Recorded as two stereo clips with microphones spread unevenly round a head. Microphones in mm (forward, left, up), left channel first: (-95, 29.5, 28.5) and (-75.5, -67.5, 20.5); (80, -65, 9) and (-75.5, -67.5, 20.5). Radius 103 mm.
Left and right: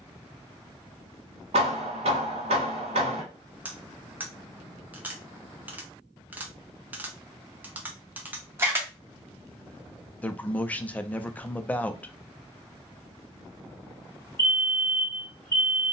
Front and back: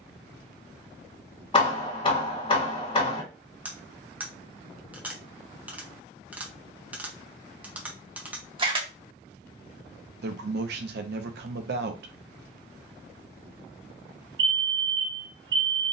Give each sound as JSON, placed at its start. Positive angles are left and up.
{"t": 1.5, "sound": "hammering", "azimuth_deg": -55, "distance_m": 1.6}
{"t": 3.6, "sound": "cutlery clinking", "azimuth_deg": -130, "distance_m": 0.7}
{"t": 8.6, "sound": "a camera shutter", "azimuth_deg": -140, "distance_m": 1.2}
{"t": 10.2, "sound": "a man speaking", "azimuth_deg": 175, "distance_m": 0.7}
{"t": 14.4, "sound": "a fire alarm", "azimuth_deg": 175, "distance_m": 1.9}